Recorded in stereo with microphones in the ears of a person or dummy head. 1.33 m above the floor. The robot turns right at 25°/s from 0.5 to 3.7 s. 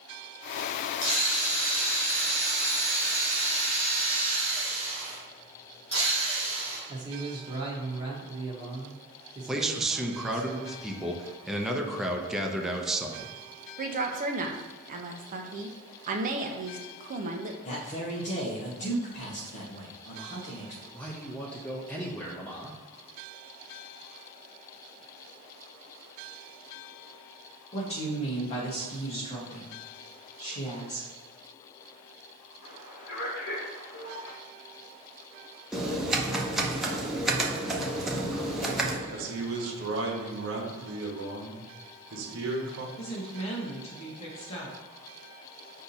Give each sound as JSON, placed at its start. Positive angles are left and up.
{"t": 1.0, "sound": "a drill", "azimuth_deg": 80, "distance_m": 1.5}
{"t": 6.9, "sound": "a man speaking", "side_deg": -20, "distance_m": 0.7}
{"t": 9.5, "sound": "a man speaking", "side_deg": -5, "distance_m": 0.5}
{"t": 13.8, "sound": "a woman speaking", "side_deg": -40, "distance_m": 0.6}
{"t": 17.6, "sound": "a man speaking", "side_deg": 35, "distance_m": 1.1}
{"t": 20.9, "sound": "a man speaking", "side_deg": 5, "distance_m": 0.5}
{"t": 27.7, "sound": "a woman speaking", "side_deg": 35, "distance_m": 1.3}
{"t": 32.6, "sound": "a man speaking", "side_deg": 65, "distance_m": 1.4}
{"t": 35.7, "sound": "typing on a keyboard", "side_deg": 0, "distance_m": 0.7}
{"t": 39.1, "sound": "a man speaking", "side_deg": -65, "distance_m": 1.1}
{"t": 43.0, "sound": "a woman speaking", "side_deg": 35, "distance_m": 1.0}